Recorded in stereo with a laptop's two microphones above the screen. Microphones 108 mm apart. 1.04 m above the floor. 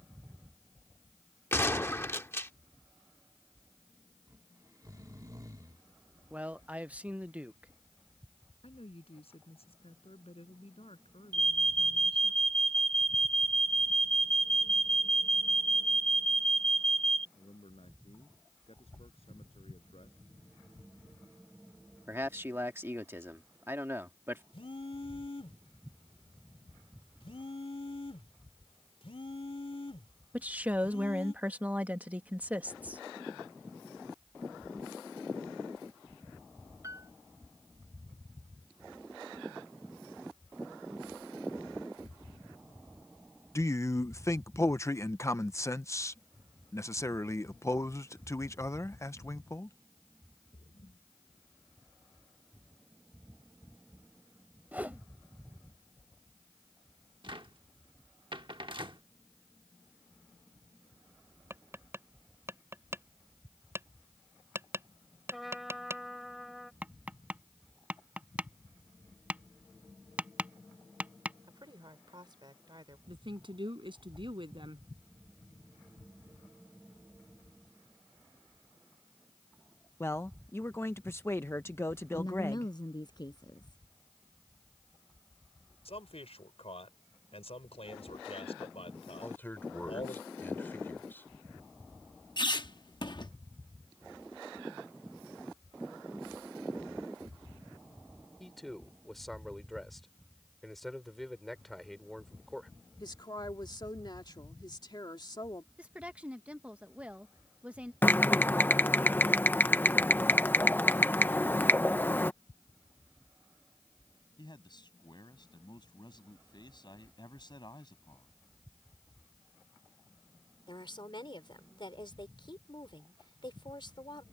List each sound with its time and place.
1.5 s a gunshot: 25° left (ahead or behind)
4.3 s snoring: 35° right (ahead or behind)
6.3 s a man speaking: 15° right (ahead or behind)
8.6 s a woman speaking: 75° left (ahead or behind)
11.3 s an alarm: 45° right (ahead or behind)
17.4 s a man speaking: 75° left (ahead or behind)
22.1 s a man speaking: 25° right (ahead or behind)
24.5 s a phone buzzing: 65° left (ahead or behind)
30.3 s a woman speaking: 15° right (ahead or behind)
36.8 s a piano: 30° right (ahead or behind)
43.5 s a man speaking: 30° left (ahead or behind)
50.5 s a splash: 85° left
54.7 s a whoosh: 15° right (ahead or behind)
57.2 s a cupboard door: 55° right (ahead or behind)
61.5 s tapping: 25° right (ahead or behind)
65.3 s a trumpet: centre (ahead or behind)
66.8 s tapping: 15° right (ahead or behind)
71.4 s a woman speaking: 50° right (ahead or behind)
73.1 s a woman speaking: 55° right (ahead or behind)
80.0 s a man speaking: 25° left (ahead or behind)
82.1 s a woman speaking: 45° left (ahead or behind)
85.8 s a man speaking: 80° left
89.2 s a man speaking: 20° left (ahead or behind)
92.4 s a squeak: 45° left (ahead or behind)
98.4 s a man speaking: centre (ahead or behind)
103.0 s a woman speaking: 45° left (ahead or behind)
105.8 s a woman speaking: 10° right (ahead or behind)
108.0 s typing on a keyboard: 20° left (ahead or behind)
114.4 s a man speaking: 45° left (ahead or behind)
120.7 s a woman speaking: 55° left (ahead or behind)